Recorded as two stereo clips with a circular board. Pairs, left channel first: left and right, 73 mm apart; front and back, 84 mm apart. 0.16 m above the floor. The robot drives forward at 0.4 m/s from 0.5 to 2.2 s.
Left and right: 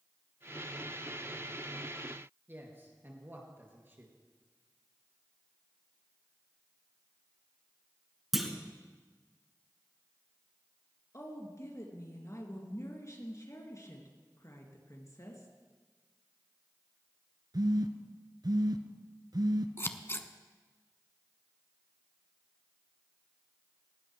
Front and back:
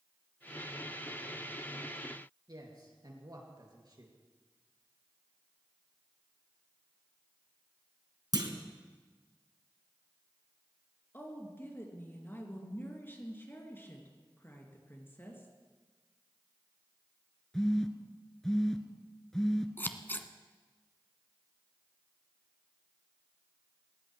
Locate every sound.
2.5 s a man speaking: 145° right, 3.5 m
8.3 s a clunk: 175° right, 1.6 m
11.1 s a woman speaking: 60° left, 3 m
17.5 s a phone buzzing: 85° right, 0.9 m
19.8 s scissors: 55° left, 0.8 m